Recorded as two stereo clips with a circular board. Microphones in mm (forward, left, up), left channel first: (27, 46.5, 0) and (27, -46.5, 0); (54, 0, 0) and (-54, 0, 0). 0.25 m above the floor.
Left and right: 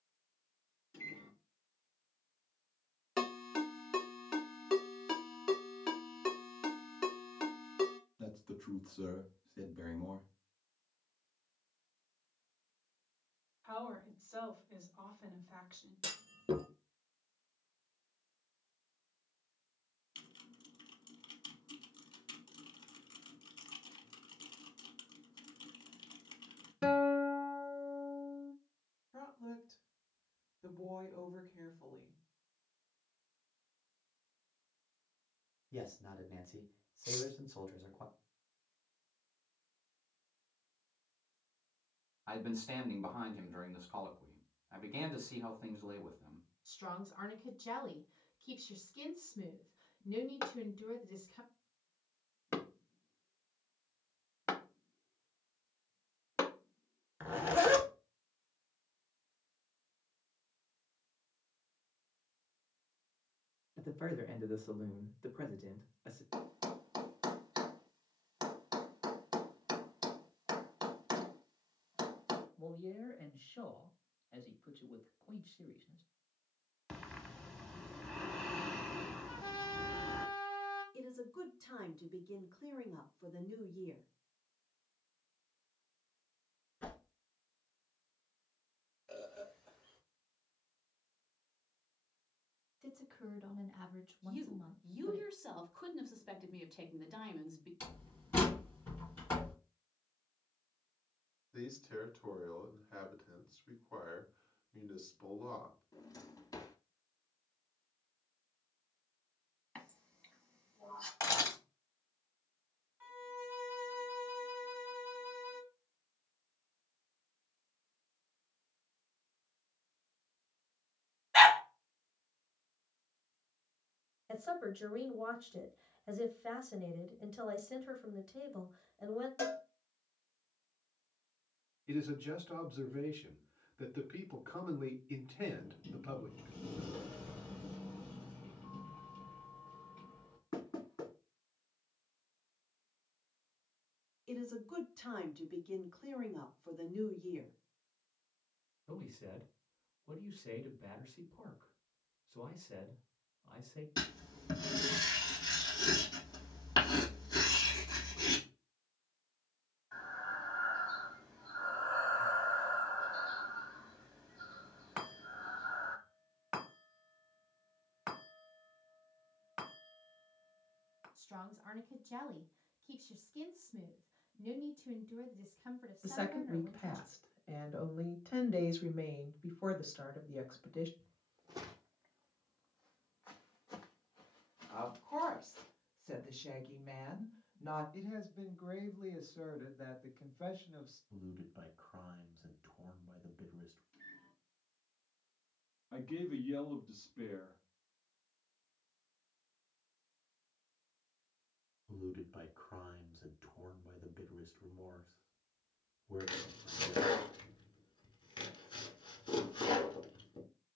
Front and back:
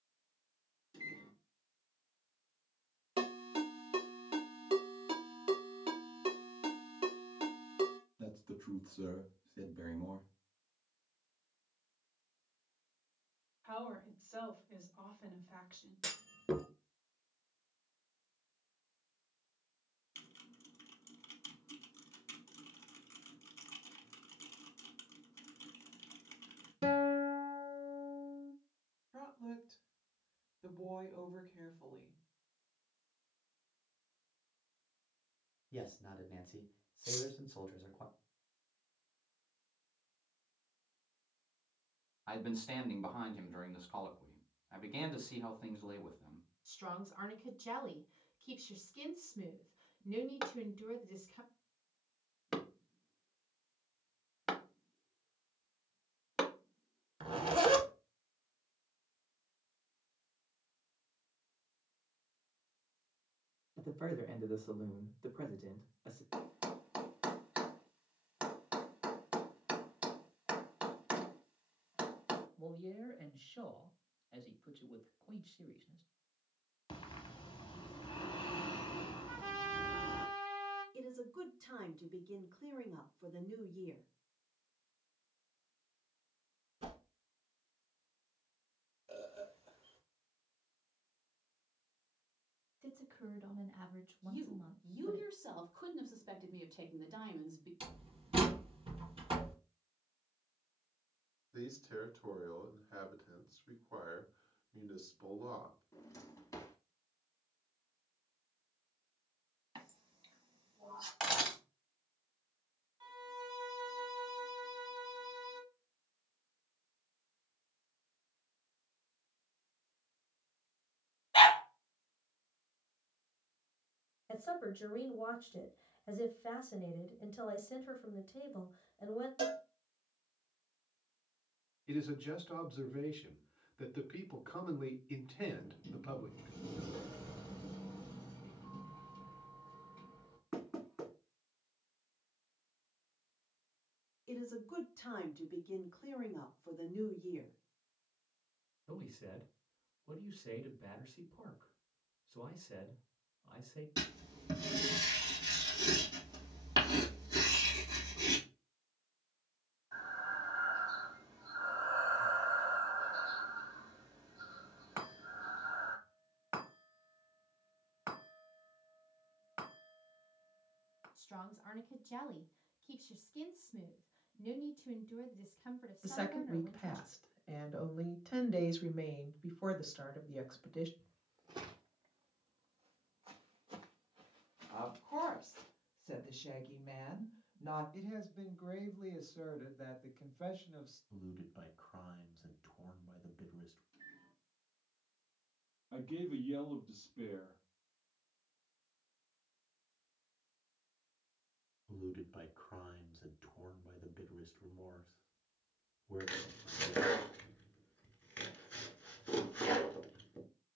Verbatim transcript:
That's the truth, sir, said Barrymore. Power itself is often a faction. Trot looked the boy over carefully. Yes, nodded Nancy. Sailors and soldiers are quite. I had been standing behind him during this colloquy. I began to see how things lay with him. Strong's Arnica Jelly keeps your skin smooth. No need to endure the discomfort. At the further end of the saloon, the president, a Moliere and Shaw, as he puts it with quaint seriousness. It is a good time to begin clearing up for the new year. Fits occurred on an average once you, a month. You yourself it... couldn't have suspected me of taking the diamonds. Be- These territorial inhabitants require municipal law. At supper, Jareen watched it, as if fascinated, until I sent her from the table and went... It is a just observation that the people commonly intend the public good. It is a good time to begin clearing up for the new year. Billy said, "What do you say to Battersea Park?" So I said, I say... Strong's Arnica Jelly keeps your skin smooth. No need to endure the discomfort of sunburn. The second week winter... passed, and only ten days remained before the start of the expedition. Of course, said the Shaggy Man. Not it has been gravely asserted that the confession of polluted by crimes and torn by the bitterest. I gave a yell of despair. Polluted by crimes and torn by the bitterest remorse. Where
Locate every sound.
0.9 s a microwave: 140° left, 1.8 m
3.2 s a ringtone: 175° left, 1.1 m
8.2 s a man speaking: 170° left, 2 m
13.6 s a woman speaking: 135° right, 1.5 m
16.0 s a clunk: 85° right, 0.5 m
20.1 s typing on a keyboard: 60° left, 0.6 m
26.8 s a guitar: 170° right, 0.6 m
29.1 s a woman speaking: 100° left, 1.2 m
35.7 s a man speaking: 55° left, 1.2 m
37.0 s cutlery clinking: 160° left, 1.4 m
42.3 s a man speaking: 125° right, 1.7 m
46.6 s a woman speaking: 115° left, 2.5 m
50.4 s a clap: 85° left, 0.8 m
57.2 s a zipper: 155° right, 1.1 m
63.8 s a man speaking: 135° left, 1.9 m
66.3 s a thud: 105° right, 0.6 m
72.6 s a man speaking: 95° left, 0.9 m
76.9 s breathing: 5° left, 0.9 m
79.3 s a trumpet: 120° left, 2 m
80.9 s a woman speaking: 135° left, 2.0 m
86.8 s a whoosh: 160° left, 0.6 m
89.1 s a bird: 170° left, 1.2 m
92.8 s a woman speaking: 165° right, 1.1 m
94.2 s a woman speaking: 175° right, 1.2 m
97.8 s a door slam: 150° left, 2.5 m
101.5 s a man speaking: 160° left, 2.0 m
105.9 s a drawer: 55° left, 0.6 m
109.8 s a running tap: 165° left, 1.0 m
111.2 s a camera shutter: 95° left, 1.8 m
113.0 s a violin: 145° right, 1.2 m
121.3 s a dog barking: 5° right, 0.8 m
124.3 s a woman speaking: 15° right, 0.9 m
129.4 s a cowbell: 150° left, 0.8 m
131.9 s a man speaking: 120° right, 1.6 m
135.5 s a sliding door: 45° left, 1.7 m
140.5 s knocking: 95° left, 1.6 m
144.3 s a woman speaking: 20° left, 1.2 m
148.9 s a man speaking: 140° left, 2.5 m
154.0 s writing: 130° left, 1.5 m
159.9 s breathing: 170° left, 1.9 m
165.0 s a chime: 165° right, 1.2 m
171.2 s a woman speaking: 60° right, 1.0 m
176.0 s a woman speaking: 100° left, 1.1 m
181.0 s footsteps: 115° right, 1.0 m; by 185.7 s 125° left, 2.0 m
184.7 s a woman speaking: 170° left, 1.7 m
187.9 s a man speaking: 90° left, 1.1 m
191.1 s a man speaking: 95° right, 1.1 m
193.9 s a microwave: 160° left, 1.6 m
195.9 s a man speaking: 165° left, 1.9 m
201.9 s a man speaking: 60° left, 1.1 m
206.2 s chopping: 75° left, 0.7 m